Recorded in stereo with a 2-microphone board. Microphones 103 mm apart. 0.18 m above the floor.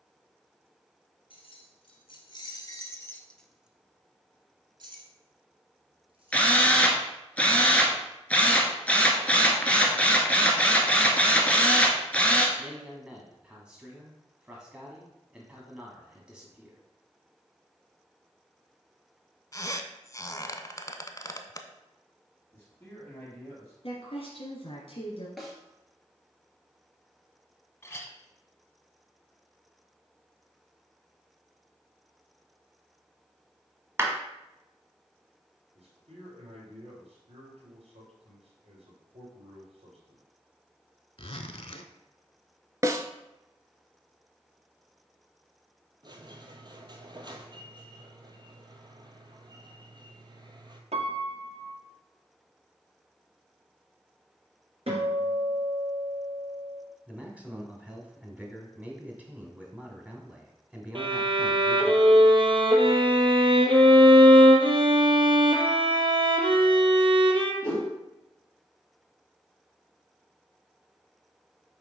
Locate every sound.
1.3 s keys jangling: 55° left (ahead or behind), 1.6 m; by 6.7 s 60° right (ahead or behind), 2.5 m
6.3 s a drill: 10° left (ahead or behind), 1.1 m
12.6 s a man speaking: 10° right (ahead or behind), 1.2 m
19.5 s a squeak: 35° left (ahead or behind), 0.6 m
22.5 s a man speaking: 20° left (ahead or behind), 3.5 m
23.8 s a woman speaking: 55° left (ahead or behind), 2.5 m
25.4 s a snare drum: centre (ahead or behind), 1.5 m
27.8 s a clink: 25° left (ahead or behind), 0.9 m
34.0 s a clap: 25° right (ahead or behind), 1.3 m
35.8 s a man speaking: 70° right (ahead or behind), 3 m
41.2 s a zipper: 65° left (ahead or behind), 0.5 m
42.8 s a snare drum: 30° right (ahead or behind), 0.6 m
46.0 s a squeak: 45° right (ahead or behind), 0.9 m
50.9 s a piano: 75° right (ahead or behind), 0.9 m
54.9 s a guitar: 60° right (ahead or behind), 3 m
57.1 s a man speaking: 15° right (ahead or behind), 1.0 m
61.0 s a violin: 55° right (ahead or behind), 1.0 m
67.6 s a whoosh: 15° left (ahead or behind), 3 m